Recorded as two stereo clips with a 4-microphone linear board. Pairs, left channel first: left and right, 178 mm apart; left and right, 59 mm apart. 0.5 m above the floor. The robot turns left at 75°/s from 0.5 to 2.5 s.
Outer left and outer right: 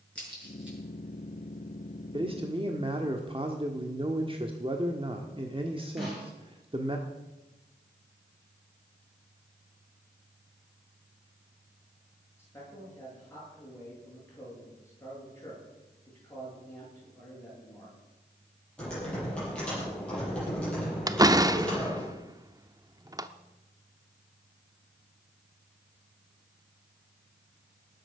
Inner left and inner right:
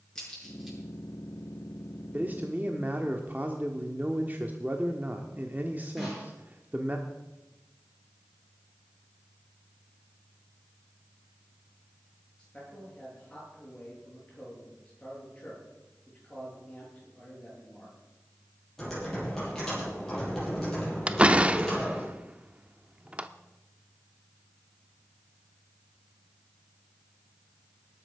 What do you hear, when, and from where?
0.1 s a crack: 5° left (ahead or behind), 6.5 m; by 0.8 s 15° right (ahead or behind), 6.5 m
2.1 s a man speaking: 30° right (ahead or behind), 1.2 m
6.0 s a snare drum: centre (ahead or behind), 9.5 m
12.4 s a man speaking: 15° left (ahead or behind), 9 m
18.8 s typing on a keyboard: 5° left (ahead or behind), 10 m
21.1 s a door slam: 20° right (ahead or behind), 0.7 m